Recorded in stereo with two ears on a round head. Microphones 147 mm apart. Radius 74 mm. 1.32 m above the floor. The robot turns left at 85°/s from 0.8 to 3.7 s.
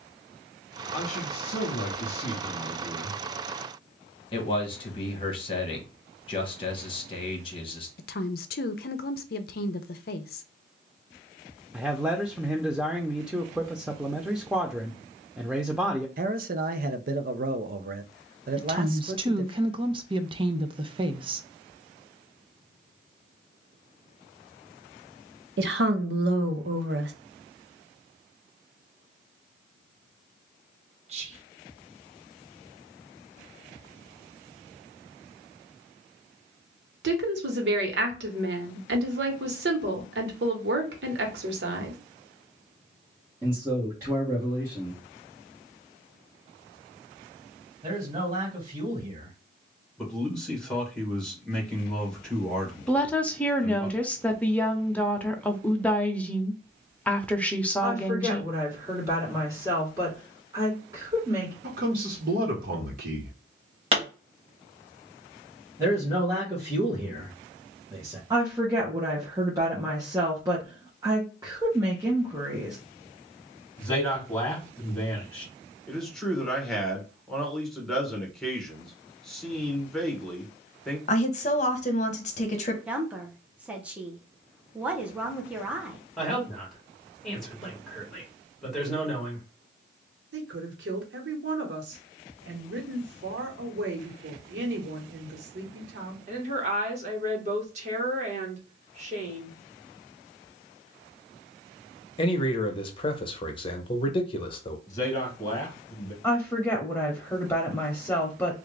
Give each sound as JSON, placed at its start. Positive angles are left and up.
{"t": 0.9, "sound": "a man speaking", "azimuth_deg": 145, "distance_m": 1.0}
{"t": 4.3, "sound": "a man speaking", "side_deg": 30, "distance_m": 1.2}
{"t": 8.0, "sound": "a woman speaking", "side_deg": 60, "distance_m": 0.5}
{"t": 11.7, "sound": "a man speaking", "side_deg": -5, "distance_m": 0.5}
{"t": 16.2, "sound": "a man speaking", "side_deg": -55, "distance_m": 0.5}
{"t": 18.6, "sound": "a woman speaking", "side_deg": -30, "distance_m": 0.5}
{"t": 25.6, "sound": "a woman speaking", "side_deg": -70, "distance_m": 0.7}
{"t": 31.1, "sound": "whispering", "side_deg": -40, "distance_m": 0.8}
{"t": 37.0, "sound": "a woman speaking", "side_deg": -75, "distance_m": 1.1}
{"t": 43.4, "sound": "a man speaking", "side_deg": -20, "distance_m": 1.6}
{"t": 47.8, "sound": "a man speaking", "side_deg": -25, "distance_m": 2.5}
{"t": 50.0, "sound": "a man speaking", "side_deg": 5, "distance_m": 1.6}
{"t": 52.9, "sound": "a woman speaking", "side_deg": 10, "distance_m": 0.6}
{"t": 57.8, "sound": "a woman speaking", "side_deg": -20, "distance_m": 2.0}
{"t": 61.6, "sound": "a man speaking", "side_deg": -55, "distance_m": 1.3}
{"t": 63.9, "sound": "a pop", "side_deg": -35, "distance_m": 1.2}
{"t": 65.8, "sound": "a man speaking", "side_deg": -15, "distance_m": 1.2}
{"t": 68.3, "sound": "a woman speaking", "side_deg": -20, "distance_m": 0.8}
{"t": 73.8, "sound": "a man speaking", "side_deg": 10, "distance_m": 2.5}
{"t": 75.9, "sound": "a man speaking", "side_deg": 5, "distance_m": 1.5}
{"t": 81.1, "sound": "a woman speaking", "side_deg": 45, "distance_m": 0.9}
{"t": 82.9, "sound": "a woman speaking", "side_deg": -5, "distance_m": 0.9}
{"t": 86.2, "sound": "a woman speaking", "side_deg": 0, "distance_m": 1.9}
{"t": 90.3, "sound": "a woman speaking", "side_deg": -75, "distance_m": 1.2}
{"t": 96.3, "sound": "a woman speaking", "side_deg": -45, "distance_m": 1.4}
{"t": 102.2, "sound": "a man speaking", "side_deg": 30, "distance_m": 0.8}
{"t": 104.9, "sound": "a man speaking", "side_deg": 20, "distance_m": 1.5}
{"t": 106.2, "sound": "a woman speaking", "side_deg": 15, "distance_m": 0.8}